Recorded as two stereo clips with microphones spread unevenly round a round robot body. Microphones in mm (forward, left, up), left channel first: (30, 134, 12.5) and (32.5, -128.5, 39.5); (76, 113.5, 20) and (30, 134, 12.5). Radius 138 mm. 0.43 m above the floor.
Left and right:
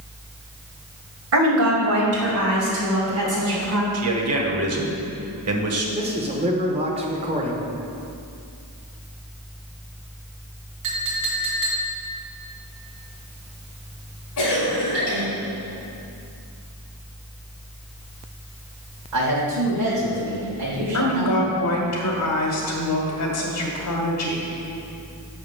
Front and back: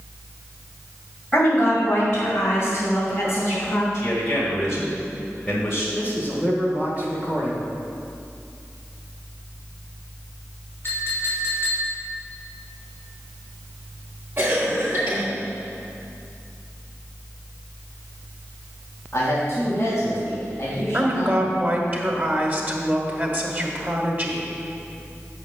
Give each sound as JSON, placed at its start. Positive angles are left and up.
{"t": 1.3, "sound": "a woman speaking", "azimuth_deg": -125, "distance_m": 2.5}
{"t": 3.9, "sound": "a man speaking", "azimuth_deg": -115, "distance_m": 1.4}
{"t": 6.0, "sound": "a man speaking", "azimuth_deg": -155, "distance_m": 1.1}
{"t": 10.8, "sound": "a clink", "azimuth_deg": -135, "distance_m": 3.0}
{"t": 14.4, "sound": "a cough", "azimuth_deg": 120, "distance_m": 3.0}
{"t": 19.1, "sound": "a man speaking", "azimuth_deg": -125, "distance_m": 2.5}
{"t": 20.9, "sound": "a woman speaking", "azimuth_deg": 105, "distance_m": 2.0}